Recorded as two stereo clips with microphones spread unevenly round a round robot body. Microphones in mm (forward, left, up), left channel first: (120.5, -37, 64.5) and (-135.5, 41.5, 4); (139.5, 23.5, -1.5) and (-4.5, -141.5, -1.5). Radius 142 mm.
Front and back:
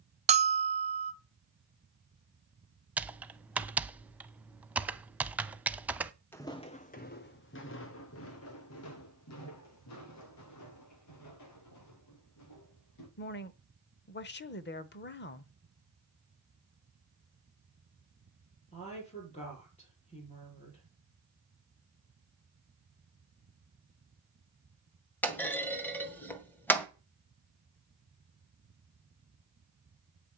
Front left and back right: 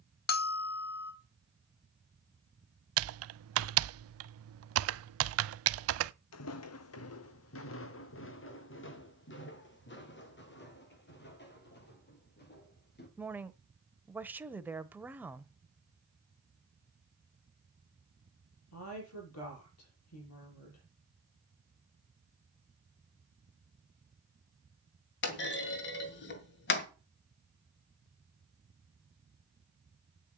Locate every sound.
0.3 s a bell: 105° left, 0.8 m
3.0 s typing on a keyboard: 115° right, 0.6 m
6.3 s footsteps: 60° left, 0.9 m; by 13.1 s 5° left, 5.5 m
13.2 s a woman speaking: 55° right, 1.0 m
18.7 s a woman speaking: 50° left, 7 m
25.2 s a clunk: 75° left, 1.8 m